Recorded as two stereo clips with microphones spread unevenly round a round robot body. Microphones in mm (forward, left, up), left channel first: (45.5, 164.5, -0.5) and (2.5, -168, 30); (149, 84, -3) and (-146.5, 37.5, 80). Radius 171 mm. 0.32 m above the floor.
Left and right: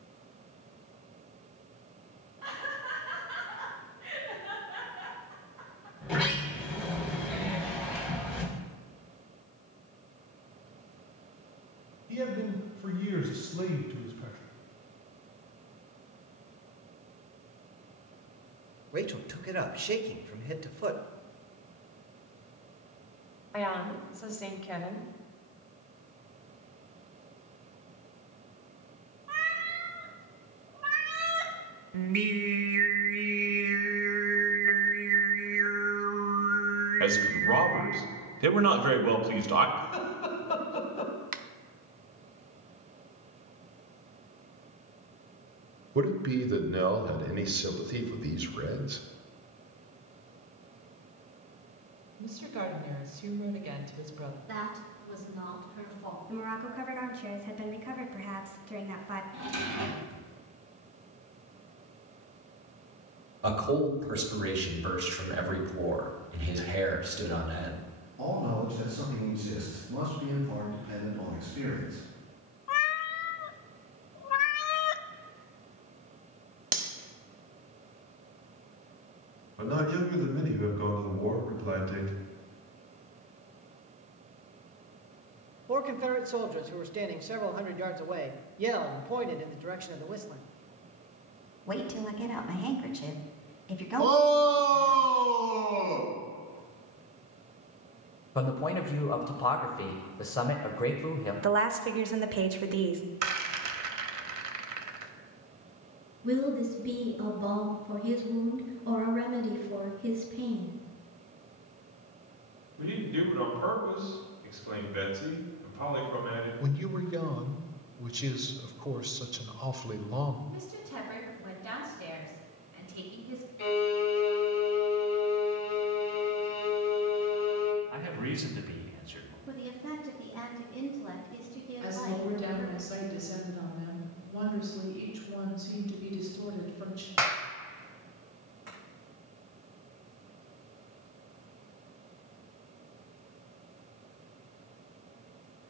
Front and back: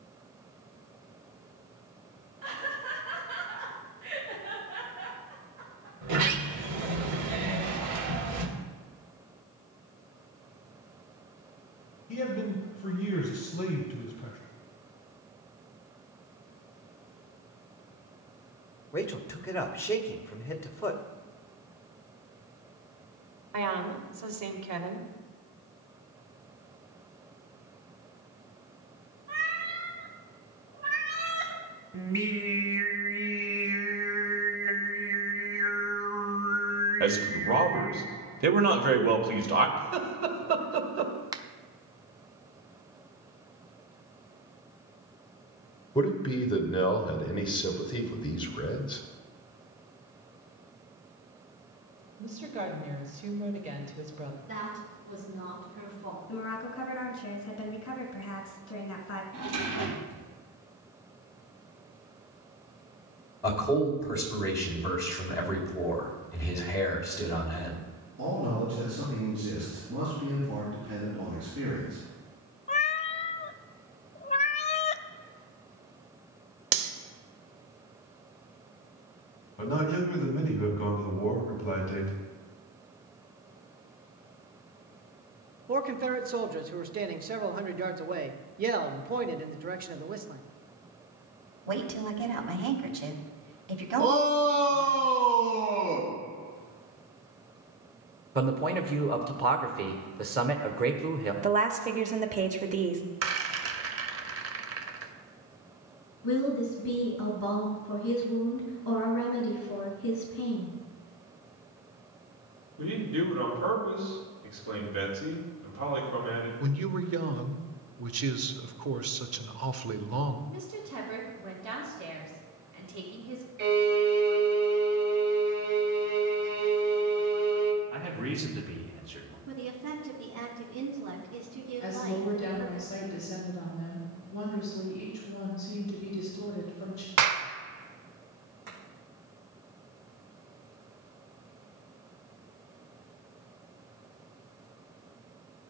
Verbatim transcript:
He had been for years a slave to his country. Rachel took it up, shaking from head to foot. I am, says Saint Kevin. As for the robbers, they were not very well pleased either. Would it be that Nell had any sympathy for these Reds? Mister Gardiner soon wrote again to his brother. That was not her fault. Morocco-covered armchairs had been recovered, perhaps, during that five... A cold perspiration burst from every pore, and his hair stood on end. All knowledge that something exists must be in part dependent on experience. I'm not younger than many who have gone to the war, replied Tate. Four Confederate soldiers who were standing several hundred yards away yelled and pointed in the direction of the whistling. Wait till I get out my handkerchief. If you're going... Oh! From the point of view of topography, the summit of Great Blue Hill... The last figures on the page were these. Will this be a balm for his wound or a remedy for his pain? We didn't do it on purpose, explained Betsy, and polychromatic. When you were young, which is, of course, such an awfully long... Mister Tebrick went downstairs and taking his... I have reason to be, answered. For the effect of the active intellect is to give As light. As Lord Admiral's sight descended on them, wondrously each one seemed to be distorted from... Ch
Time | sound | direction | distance
2.4 | laughter | 120° right | 3.5 m
6.0 | a sliding door | 170° left | 1.8 m
12.1 | a man speaking | 35° right | 1.4 m
18.9 | a man speaking | 45° right | 1.0 m
23.5 | a woman speaking | 170° left | 1.8 m
29.3 | a cat meowing | 105° right | 1.4 m
31.9 | singing | 80° right | 0.9 m
37.0 | a man speaking | 110° right | 1.5 m
39.8 | laughter | 150° left | 1.9 m
41.3 | a finger snap | 75° right | 0.6 m
46.0 | a man speaking | 45° right | 1.3 m
52.2 | a woman speaking | 100° right | 1.3 m
54.5 | a woman speaking | 100° right | 4.5 m
56.3 | a woman speaking | 30° right | 3 m
59.3 | a drawer | 140° right | 4 m
63.4 | a man speaking | 60° right | 2.5 m
68.2 | a man speaking | 125° right | 5.5 m
72.7 | a cat meowing | 60° left | 0.5 m
76.7 | cutlery clinking | 165° right | 1.1 m
79.6 | a man speaking | 45° right | 3 m
85.7 | a man speaking | 120° right | 0.8 m
91.7 | a woman speaking | 170° left | 2.5 m
94.0 | a shout | 105° right | 3 m
98.3 | a man speaking | 140° left | 1.2 m
101.4 | a woman speaking | 100° right | 0.9 m
103.2 | a rattle | 125° right | 1.1 m
106.2 | a woman speaking | 35° right | 4.5 m
112.8 | a man speaking | 130° right | 5.5 m
116.6 | a man speaking | 175° right | 1.0 m
120.5 | a woman speaking | 135° right | 4 m
123.6 | a violin | 135° left | 3 m
127.9 | a man speaking | 120° right | 2.5 m
129.5 | a woman speaking | straight behind | 3.5 m
131.8 | a woman speaking | 65° right | 3.5 m
137.2 | a clap | straight behind | 0.9 m
138.7 | chopping | 150° right | 6 m